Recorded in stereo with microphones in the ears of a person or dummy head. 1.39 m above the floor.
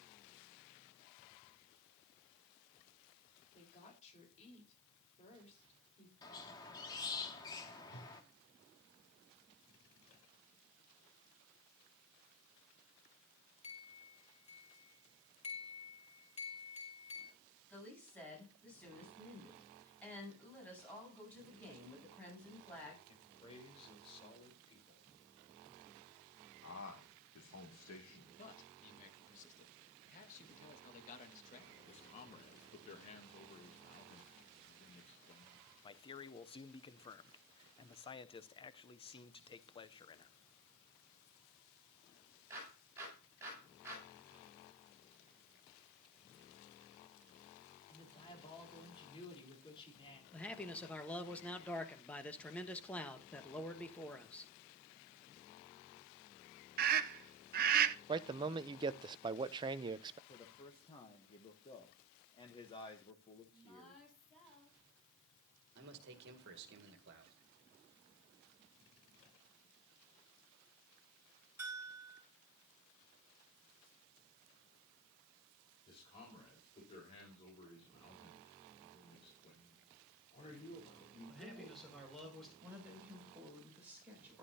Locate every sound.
3.5 s a woman speaking: 35° left (ahead or behind), 4 m
6.2 s a squeak: 20° left (ahead or behind), 2 m
7.9 s a whoosh: 55° left (ahead or behind), 7.5 m
13.6 s a clink: 30° left (ahead or behind), 2.5 m
17.7 s a woman speaking: 5° left (ahead or behind), 9 m
23.1 s a man speaking: 30° left (ahead or behind), 4.5 m
26.6 s a man speaking: 70° left (ahead or behind), 2 m
28.4 s a man speaking: 40° left (ahead or behind), 2.0 m
31.9 s a man speaking: 35° left (ahead or behind), 1.0 m
35.8 s a man speaking: 25° left (ahead or behind), 0.7 m
42.5 s a clap: 20° right (ahead or behind), 7.5 m
47.9 s a man speaking: 25° left (ahead or behind), 4.5 m
50.3 s a man speaking: 5° left (ahead or behind), 1.2 m
56.8 s a scream: 55° right (ahead or behind), 1.0 m
58.1 s a man speaking: 25° right (ahead or behind), 0.6 m
60.3 s a man speaking: 25° left (ahead or behind), 1.0 m
63.5 s a woman speaking: centre (ahead or behind), 9.5 m
65.8 s a man speaking: 65° right (ahead or behind), 2 m
71.6 s a bell: 15° right (ahead or behind), 1.7 m
75.9 s a man speaking: 30° left (ahead or behind), 4.5 m
81.3 s a man speaking: centre (ahead or behind), 6 m
82.6 s a woman speaking: 10° right (ahead or behind), 7 m